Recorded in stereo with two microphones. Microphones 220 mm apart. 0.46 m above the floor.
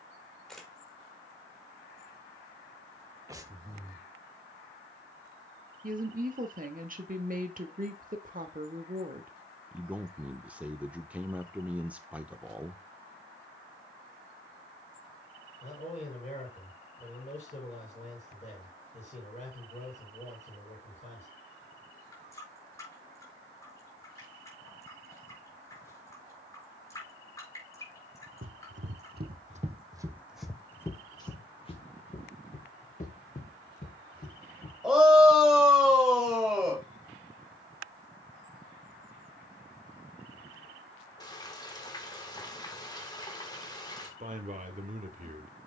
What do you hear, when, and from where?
0.5 s a camera shutter: centre (ahead or behind), 1.6 m
3.3 s breathing: 15° right (ahead or behind), 0.8 m
5.8 s a woman speaking: 40° right (ahead or behind), 1.0 m
9.7 s a man speaking: 5° right (ahead or behind), 0.7 m
15.6 s a man speaking: 30° left (ahead or behind), 5 m
22.1 s a running tap: 15° left (ahead or behind), 4.5 m
28.4 s running footsteps: 65° right (ahead or behind), 1.0 m; by 34.7 s 40° left (ahead or behind), 3 m
34.8 s a shout: 5° right (ahead or behind), 2.5 m
41.2 s frying: 20° left (ahead or behind), 1.5 m
44.2 s a man speaking: 35° right (ahead or behind), 1.2 m